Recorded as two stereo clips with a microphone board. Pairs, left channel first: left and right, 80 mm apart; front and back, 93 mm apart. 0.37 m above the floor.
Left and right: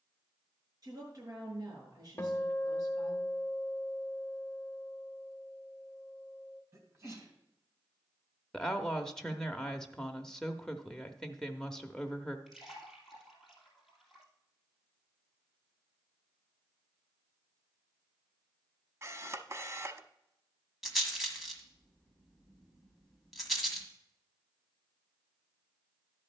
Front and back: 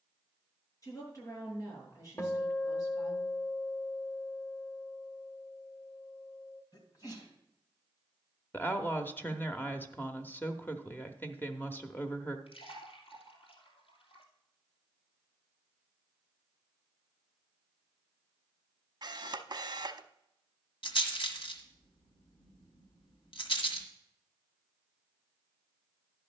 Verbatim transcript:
She looked around now as she stood close by. The outlaws turned their eyes upon us so quickly I think they must have overheard.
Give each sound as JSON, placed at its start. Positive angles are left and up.
{"t": 0.8, "sound": "a woman speaking", "azimuth_deg": -50, "distance_m": 6.0}
{"t": 2.2, "sound": "a guitar", "azimuth_deg": 40, "distance_m": 0.9}
{"t": 6.7, "sound": "a sneeze", "azimuth_deg": -45, "distance_m": 3.5}
{"t": 8.5, "sound": "a woman speaking", "azimuth_deg": 20, "distance_m": 0.8}
{"t": 12.5, "sound": "a splash", "azimuth_deg": -5, "distance_m": 2.0}
{"t": 19.0, "sound": "a camera shutter", "azimuth_deg": -140, "distance_m": 0.6}
{"t": 20.8, "sound": "a rattle", "azimuth_deg": 0, "distance_m": 1.6}